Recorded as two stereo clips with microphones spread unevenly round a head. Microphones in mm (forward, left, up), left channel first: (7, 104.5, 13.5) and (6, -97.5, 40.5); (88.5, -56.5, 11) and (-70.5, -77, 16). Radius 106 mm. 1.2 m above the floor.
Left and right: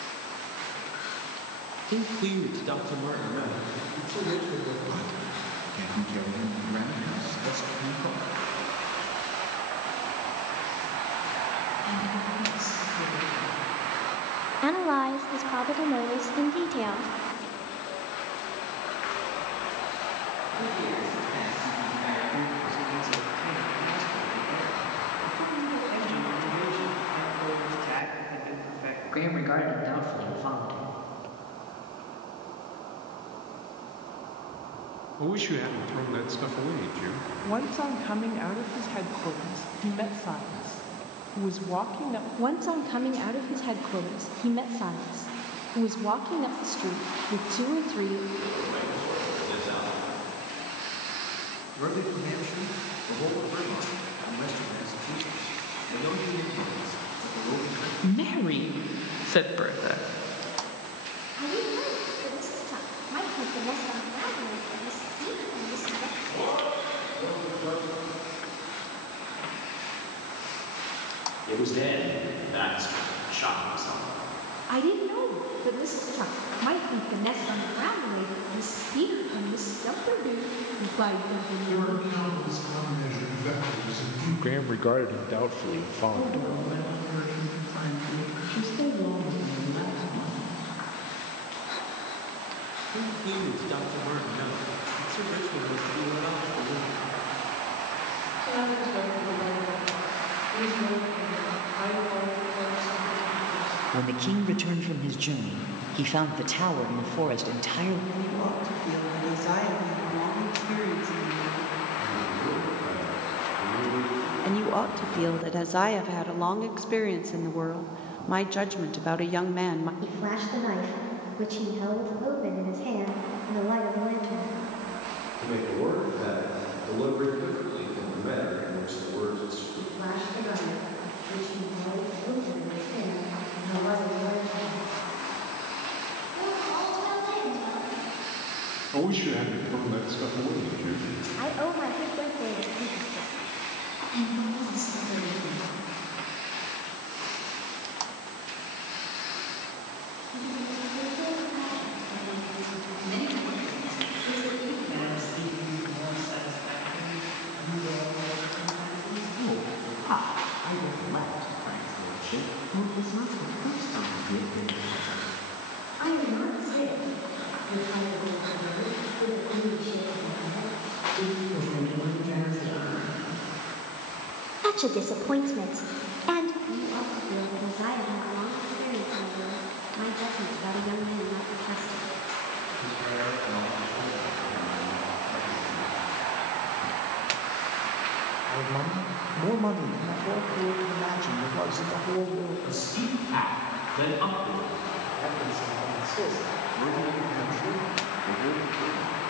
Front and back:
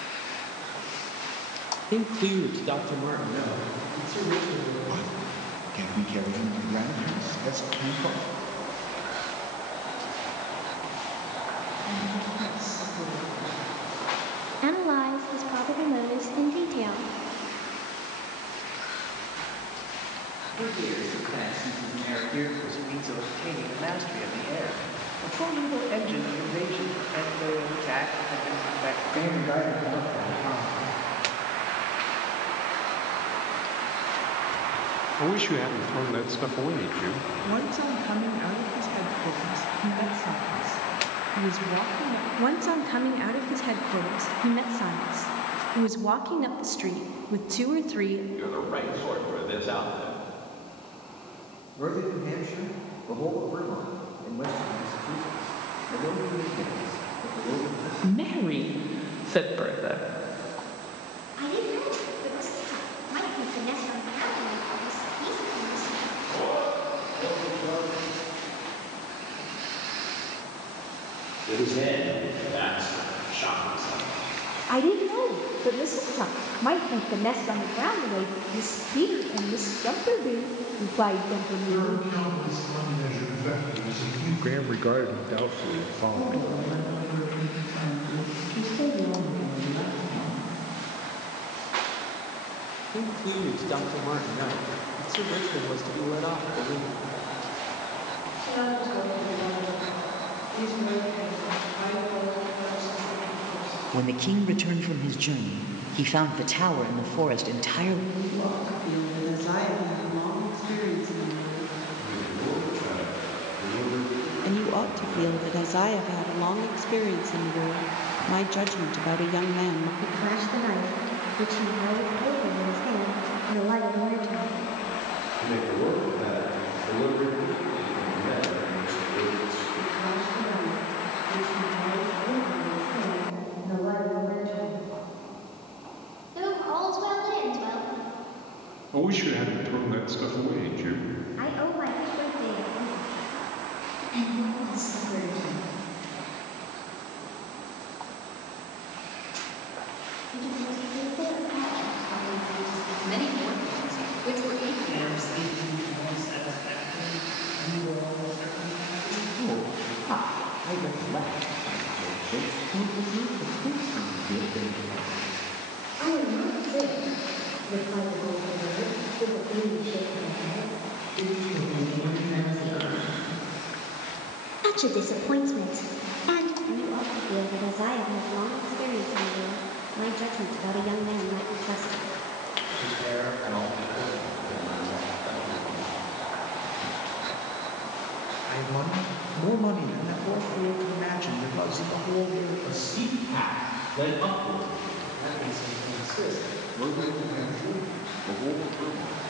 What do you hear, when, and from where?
1.9 s a man speaking: 70° right, 1.0 m; by 4.8 s 165° right, 3 m
4.9 s a man speaking: 130° right, 1.3 m
11.8 s a woman speaking: 110° left, 2.5 m
14.6 s a woman speaking: 175° left, 0.7 m
20.6 s a man speaking: 105° right, 2.5 m
22.3 s a man speaking: 90° right, 2 m
29.1 s a man speaking: 85° left, 2 m
35.2 s a man speaking: 75° right, 1.0 m
37.5 s a woman speaking: 170° left, 0.9 m
42.4 s a woman speaking: 160° right, 0.8 m
48.3 s a man speaking: 70° right, 3 m
51.8 s a man speaking: 85° left, 1.5 m
58.0 s a woman speaking: 100° left, 1.0 m
61.4 s a woman speaking: 170° right, 2.5 m
66.3 s a man speaking: 65° left, 4.5 m
71.5 s a man speaking: 70° left, 3.5 m
74.7 s a woman speaking: 70° right, 0.9 m
81.7 s a man speaking: 50° left, 3.5 m
84.4 s a man speaking: 140° left, 0.6 m
86.1 s a woman speaking: 55° left, 1.8 m
92.9 s a man speaking: 60° right, 1.7 m
98.4 s a woman speaking: straight ahead, 4.5 m
103.9 s a man speaking: 145° right, 0.8 m
108.1 s a woman speaking: 50° left, 1.9 m
112.0 s a man speaking: 145° right, 3.5 m
114.4 s a woman speaking: 20° left, 0.6 m
120.0 s a woman speaking: 150° right, 1.4 m
125.4 s a man speaking: 25° right, 4 m
129.8 s a woman speaking: 50° left, 5.5 m
136.3 s a woman speaking: 110° right, 4 m
138.9 s a man speaking: 160° right, 2 m
141.4 s a woman speaking: 5° left, 1.1 m
144.1 s a woman speaking: 55° left, 2.5 m
150.3 s a woman speaking: 55° right, 2.5 m
152.9 s a woman speaking: 85° right, 3.5 m
154.9 s a woman speaking: 25° right, 4 m
159.4 s a woman speaking: 90° left, 1.2 m
166.0 s a woman speaking: 85° left, 3.5 m
171.2 s a woman speaking: 15° left, 5 m
174.6 s a woman speaking: 5° right, 1.2 m
176.7 s a woman speaking: 120° right, 1.3 m
182.8 s a man speaking: 110° right, 4 m
188.5 s a man speaking: 15° right, 1.4 m
192.6 s a man speaking: 75° left, 4 m
195.2 s a man speaking: straight behind, 3.5 m
196.8 s a man speaking: 110° left, 1.3 m